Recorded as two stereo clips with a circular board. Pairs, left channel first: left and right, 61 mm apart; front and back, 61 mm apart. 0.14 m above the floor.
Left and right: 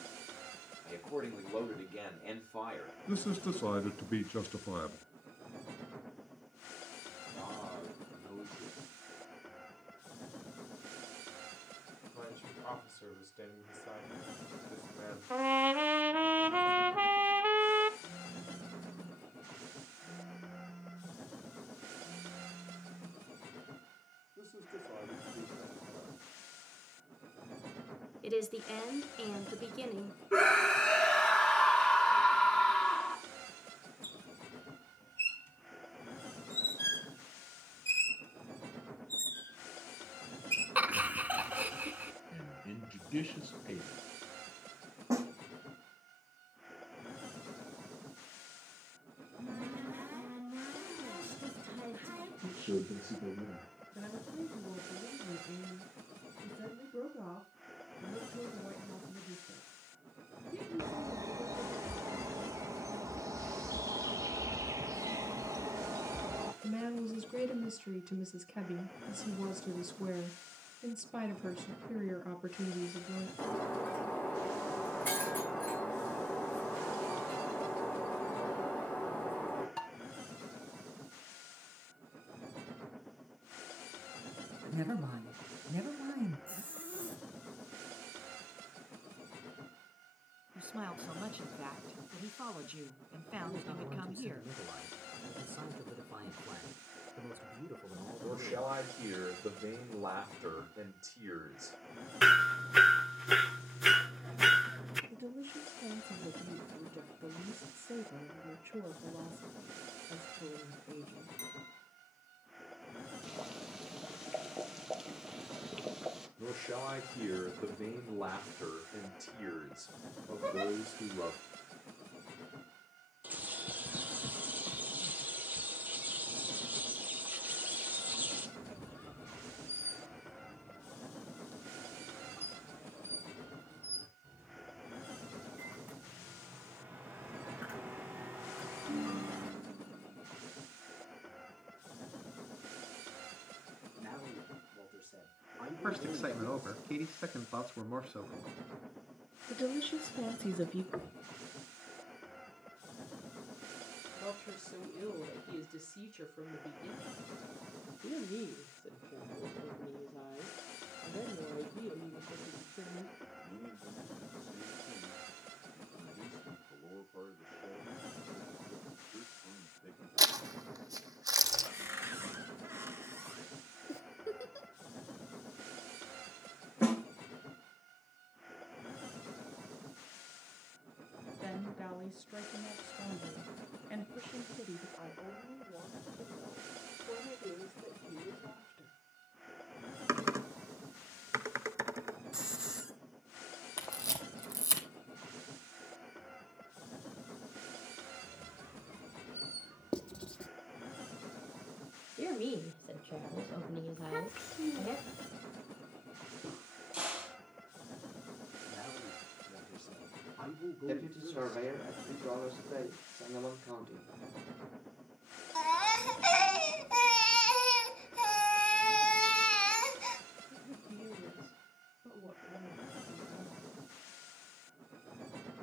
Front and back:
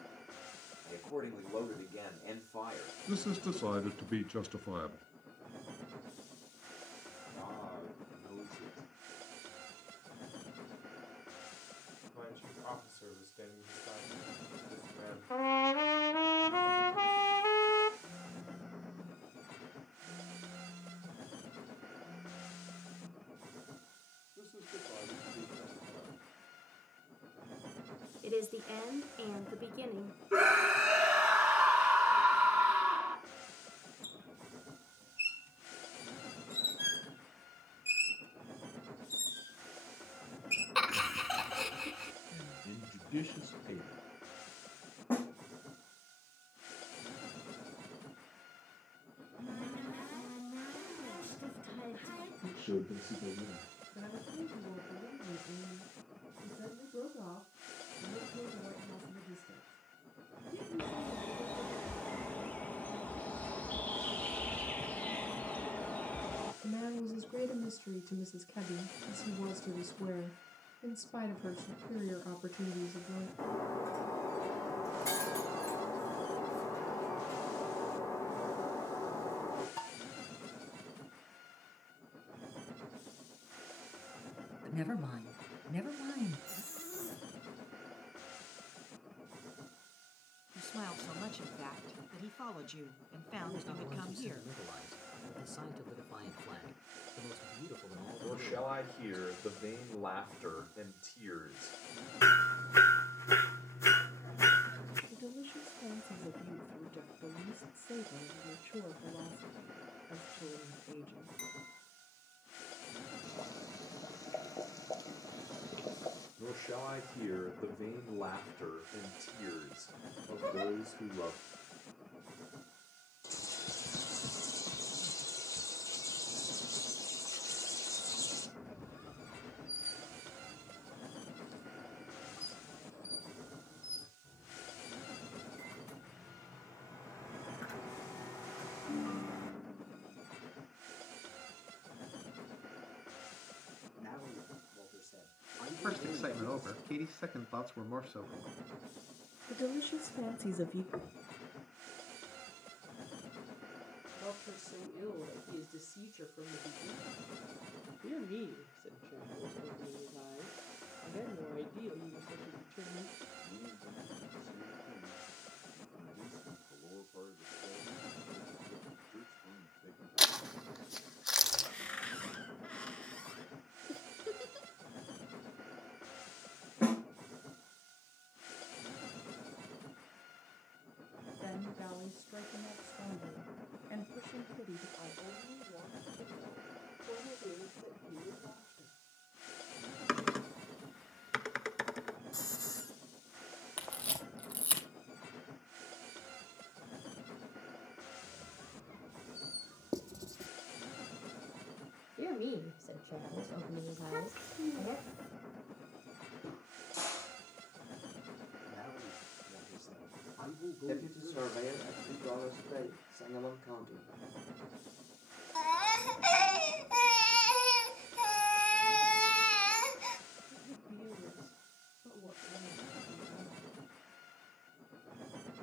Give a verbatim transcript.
They accordingly loaded again and fired. This is decided to be justifiable. Ah, no shit. My chief officer was standing beside this man. This is decided to be justifiable. It is the end and the beginning. An injudicious payment. Should have super winner. But I was thinking about the and he suddenly broke off and looked toward the White House in the distance. The man was as great a mystery to Missus Cubby as he was to the square, in spite of her superior opportunities of life. Never mind. Never mind. You smiled so much, in fact, that he followed you and found that you had come here. The sight of the defiant flag, the most beautiful in all the world. Or shall I hear the vain laughter and tears? The delicious fancies of youth reject the least savor of mature philosophy as children's aging. Nor shall I hear the vain laughter and tears of those who love me. First excitement over, Katie's second thoughts were more sober. The delicious fancies of you. Walter is so ill that he has deceived her from the beginning. Dear me, said Turnbull, opening his eyes. I had no idea he was such a determined. The lower part of the Valley striking up strongly and pushing Kitty to I only want to know what it is that he is after. Dear me, said Charles, opening his eyes. Okay. Deputy Surveyor at three dollars a day, Sangamon County. But what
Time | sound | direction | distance
0.8 | a man speaking | 20° left | 7 m
3.1 | a man speaking | 120° left | 1.2 m
7.3 | a man speaking | 10° left | 6 m
12.1 | a man speaking | 45° left | 5 m
15.3 | a trumpet | 30° right | 0.6 m
18.0 | a phone buzzing | 75° right | 3.5 m
24.4 | a man speaking | 50° right | 5.5 m
28.2 | a woman speaking | 170° left | 1.2 m
30.3 | a scream | 130° left | 1.8 m
34.0 | a squeak | 130° left | 2.5 m
40.8 | laughter | 95° right | 1.1 m
42.3 | a man speaking | 25° left | 3 m
45.1 | a snare drum | 55° right | 2 m
49.2 | a cupboard door | 45° right | 2.5 m
52.4 | a man speaking | 40° right | 3.5 m
53.9 | a woman speaking | 20° left | 2.5 m
60.8 | a bird | 65° right | 1.0 m
66.6 | a woman speaking | 10° right | 3 m
73.4 | breaking glass | 35° left | 6 m
79.8 | dishes clattering | 15° left | 1.8 m
84.7 | a woman speaking | 90° right | 2.5 m
86.5 | a zipper | 30° right | 2.5 m
90.5 | a man speaking | 65° right | 1.1 m
93.4 | a man speaking | 95° right | 1.8 m
98.2 | a man speaking | 60° right | 5.5 m
102.2 | hammering | 5° right | 0.7 m
105.1 | a woman speaking | 50° right | 2.5 m
111.4 | a clink | 75° left | 1.5 m
113.2 | boiling | 5° right | 1.5 m
116.4 | a man speaking | straight ahead | 6.5 m
120.4 | a giggle | 15° right | 5.5 m
123.2 | a bird | 30° right | 1.0 m
128.6 | a squeak | 35° left | 2 m
134.2 | a microwave | 25° right | 8 m
138.9 | a ringtone | 60° right | 4 m
143.9 | a man speaking | 25° right | 7 m
145.8 | a man speaking | 140° right | 1.0 m
149.5 | a woman speaking | 25° left | 1.8 m
150.9 | knocking | 10° left | 1.0 m
154.2 | a woman speaking | 15° left | 6 m
158.0 | a woman speaking | 85° left | 2.5 m
163.4 | a man speaking | 10° left | 8 m
170.2 | a zipper | 95° right | 0.9 m
171.6 | a cupboard door | 65° right | 1.0 m
173.9 | a giggle | 110° left | 0.7 m
176.8 | a snare drum | 55° left | 2.5 m
181.4 | a woman speaking | 10° left | 1.9 m
185.0 | a woman speaking | straight ahead | 8.5 m
190.1 | typing on a keyboard | 85° right | 0.7 m
192.3 | a hiss | 10° right | 1.4 m
193.8 | a camera shutter | 65° left | 1.6 m
198.2 | a squeak | 35° right | 3 m
199.9 | writing | 165° left | 0.7 m
202.2 | a woman speaking | 25° left | 3 m
204.0 | a child speaking | 175° right | 1.3 m
206.4 | a crack | 15° right | 3 m
208.7 | a man speaking | 15° left | 5.5 m
210.9 | a man speaking | 25° right | 5.5 m
215.6 | a baby crying | 40° left | 0.8 m
220.5 | a woman speaking | 30° right | 4.5 m